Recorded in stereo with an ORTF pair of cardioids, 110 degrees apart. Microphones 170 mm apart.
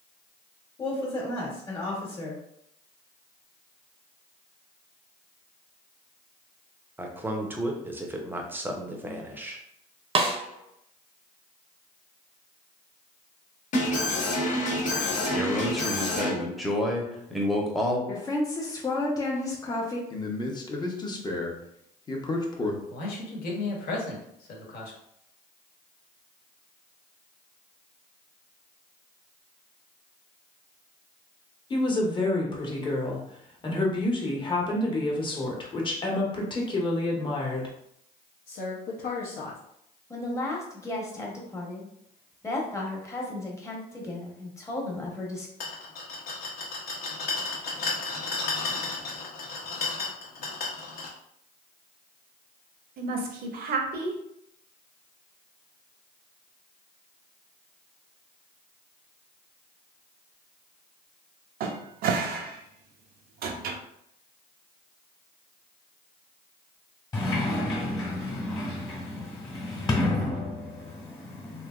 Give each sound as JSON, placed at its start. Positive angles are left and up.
{"t": 0.8, "sound": "a woman speaking", "azimuth_deg": 25, "distance_m": 1.2}
{"t": 7.0, "sound": "a man speaking", "azimuth_deg": -10, "distance_m": 0.6}
{"t": 10.2, "sound": "a snare drum", "azimuth_deg": -35, "distance_m": 0.7}
{"t": 13.7, "sound": "an alarm", "azimuth_deg": 50, "distance_m": 1.1}
{"t": 15.3, "sound": "a man speaking", "azimuth_deg": 0, "distance_m": 0.8}
{"t": 18.1, "sound": "a woman speaking", "azimuth_deg": 20, "distance_m": 0.6}
{"t": 20.1, "sound": "a man speaking", "azimuth_deg": 25, "distance_m": 0.8}
{"t": 22.9, "sound": "a man speaking", "azimuth_deg": 60, "distance_m": 1.2}
{"t": 31.7, "sound": "a woman speaking", "azimuth_deg": 30, "distance_m": 1.1}
{"t": 38.5, "sound": "a woman speaking", "azimuth_deg": 60, "distance_m": 0.8}
{"t": 40.1, "sound": "a woman speaking", "azimuth_deg": 15, "distance_m": 1.1}
{"t": 45.6, "sound": "a rattle", "azimuth_deg": 65, "distance_m": 0.9}
{"t": 53.0, "sound": "a woman speaking", "azimuth_deg": -65, "distance_m": 0.8}
{"t": 61.6, "sound": "a cupboard door", "azimuth_deg": -65, "distance_m": 0.5}
{"t": 67.1, "sound": "a sliding door", "azimuth_deg": 25, "distance_m": 1.4}